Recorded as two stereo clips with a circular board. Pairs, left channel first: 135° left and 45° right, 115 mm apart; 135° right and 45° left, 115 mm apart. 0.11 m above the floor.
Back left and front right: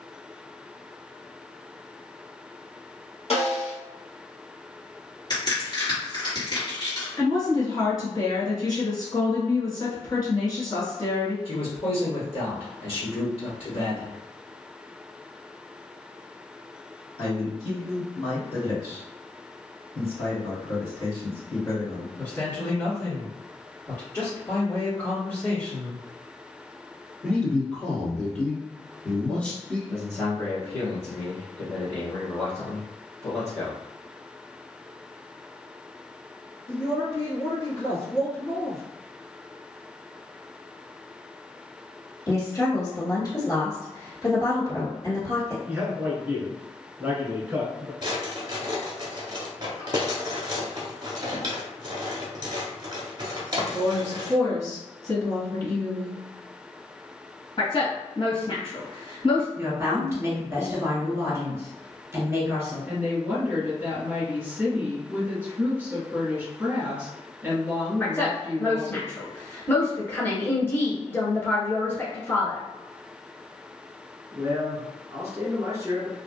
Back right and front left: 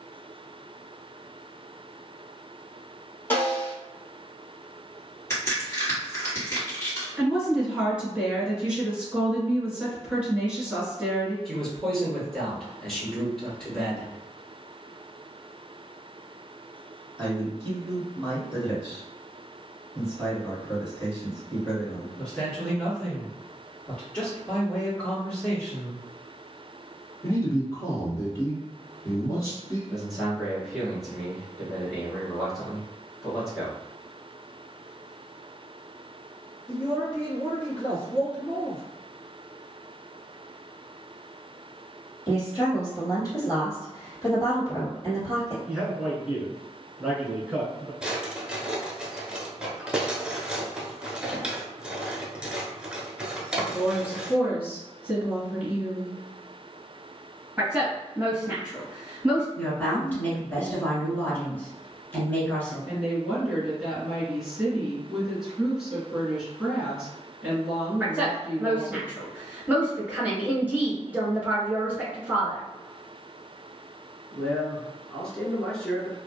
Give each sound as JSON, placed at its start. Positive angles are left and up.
{"t": 3.3, "sound": "a snare drum", "azimuth_deg": 155, "distance_m": 1.6}
{"t": 5.3, "sound": "a crack", "azimuth_deg": 170, "distance_m": 1.9}
{"t": 7.2, "sound": "a woman speaking", "azimuth_deg": 120, "distance_m": 1.4}
{"t": 11.4, "sound": "a man speaking", "azimuth_deg": 140, "distance_m": 1.7}
{"t": 17.2, "sound": "a man speaking", "azimuth_deg": 165, "distance_m": 1.9}
{"t": 22.2, "sound": "a man speaking", "azimuth_deg": 160, "distance_m": 1.5}
{"t": 27.2, "sound": "a man speaking", "azimuth_deg": -155, "distance_m": 1.5}
{"t": 29.9, "sound": "a man speaking", "azimuth_deg": 125, "distance_m": 1.4}
{"t": 36.7, "sound": "a man speaking", "azimuth_deg": 175, "distance_m": 1.7}
{"t": 42.3, "sound": "a woman speaking", "azimuth_deg": 180, "distance_m": 1.8}
{"t": 45.7, "sound": "a man speaking", "azimuth_deg": -20, "distance_m": 1.1}
{"t": 48.0, "sound": "a drawer", "azimuth_deg": -30, "distance_m": 0.8}
{"t": 53.6, "sound": "a woman speaking", "azimuth_deg": 115, "distance_m": 1.8}
{"t": 57.6, "sound": "a woman speaking", "azimuth_deg": 120, "distance_m": 1.9}
{"t": 59.6, "sound": "a woman speaking", "azimuth_deg": -80, "distance_m": 1.2}
{"t": 62.9, "sound": "a woman speaking", "azimuth_deg": -30, "distance_m": 1.6}
{"t": 68.0, "sound": "a woman speaking", "azimuth_deg": 100, "distance_m": 1.2}
{"t": 74.3, "sound": "a man speaking", "azimuth_deg": -60, "distance_m": 1.2}